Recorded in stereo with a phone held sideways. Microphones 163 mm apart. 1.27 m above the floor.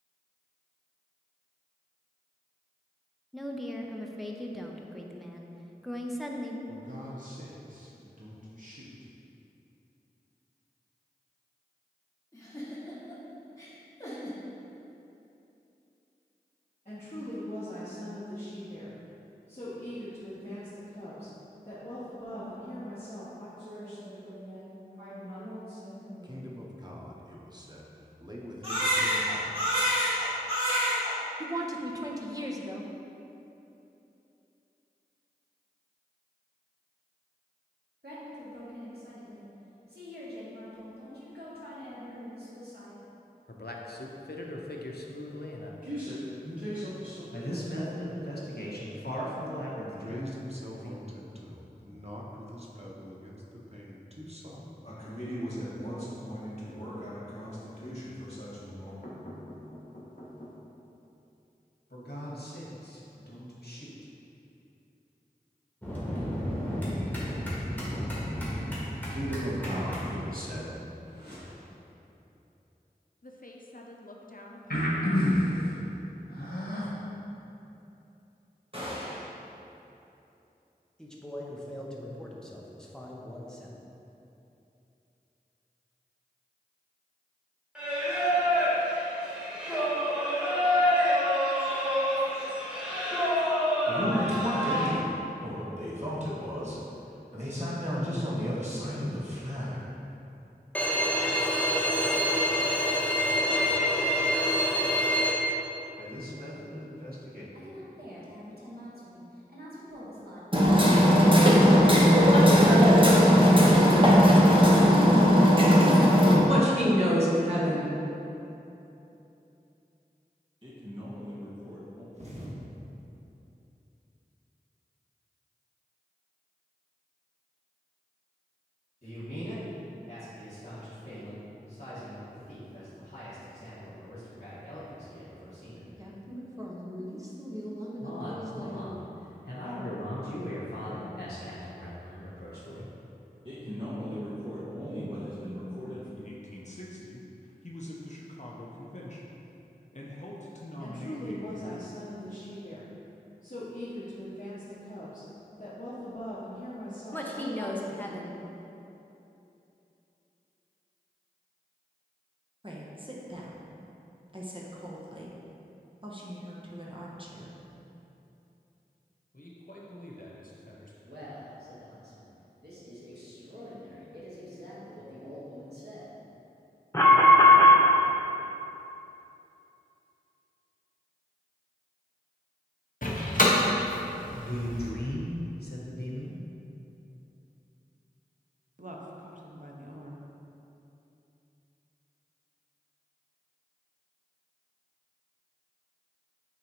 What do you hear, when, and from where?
3.3 s a woman speaking: centre (ahead or behind), 0.5 m
6.7 s a man speaking: 55° right (ahead or behind), 0.8 m
12.3 s a giggle: 20° left (ahead or behind), 1.1 m
16.9 s a woman speaking: 40° left (ahead or behind), 1.4 m
23.6 s a woman speaking: 75° right (ahead or behind), 1.9 m
26.2 s a man speaking: 25° right (ahead or behind), 0.7 m
28.6 s a baby crying: 35° right (ahead or behind), 1.6 m
31.4 s a woman speaking: 20° right (ahead or behind), 0.6 m
38.0 s a woman speaking: 80° right, 1.9 m
43.5 s a man speaking: 80° left, 0.6 m
45.8 s a man speaking: 60° right (ahead or behind), 1.7 m
47.3 s a man speaking: 75° left (ahead or behind), 1.1 m
49.9 s a man speaking: 40° right (ahead or behind), 0.8 m
54.8 s a man speaking: 40° left (ahead or behind), 1.7 m
59.0 s knocking: 60° left (ahead or behind), 1.1 m
61.9 s a man speaking: 85° left, 1.3 m
65.8 s a bell: 10° left (ahead or behind), 1.5 m
69.1 s a man speaking: 65° right (ahead or behind), 1.0 m
71.0 s a whoosh: 75° right (ahead or behind), 1.6 m
73.2 s a woman speaking: 60° left (ahead or behind), 0.5 m
74.7 s breathing: 75° left (ahead or behind), 1.0 m
78.7 s a gunshot: 35° right (ahead or behind), 1.2 m
81.0 s a man speaking: 5° left (ahead or behind), 0.7 m
87.8 s singing: 5° right (ahead or behind), 1.4 m
93.9 s a man speaking: 45° right (ahead or behind), 1.8 m
100.8 s a violin: 10° left (ahead or behind), 0.6 m
106.0 s a man speaking: 70° right (ahead or behind), 1.3 m
107.5 s a woman speaking: 75° right (ahead or behind), 1.4 m
110.5 s hammering: 30° right (ahead or behind), 0.8 m
116.5 s a woman speaking: 40° right (ahead or behind), 1.2 m
120.6 s a man speaking: 30° right (ahead or behind), 1.7 m
122.1 s a thud: 45° right (ahead or behind), 1.0 m
129.0 s a man speaking: 45° left (ahead or behind), 1.6 m
136.0 s a woman speaking: 20° right (ahead or behind), 0.9 m
138.0 s a man speaking: 80° left, 0.9 m
143.4 s a man speaking: 35° right (ahead or behind), 1.0 m
146.2 s a man speaking: 45° left (ahead or behind), 0.5 m
150.8 s a woman speaking: 50° left (ahead or behind), 0.9 m
157.1 s a woman speaking: 10° left (ahead or behind), 0.7 m
162.6 s a woman speaking: 30° right (ahead or behind), 0.8 m
169.3 s a man speaking: 60° left (ahead or behind), 0.9 m
171.1 s a man speaking: 85° right, 1.4 m
176.9 s an alarm: 15° left (ahead or behind), 0.8 m
183.0 s a door slam: 55° left (ahead or behind), 0.8 m
184.3 s a man speaking: 80° left, 1.1 m
188.8 s a woman speaking: 55° right (ahead or behind), 0.7 m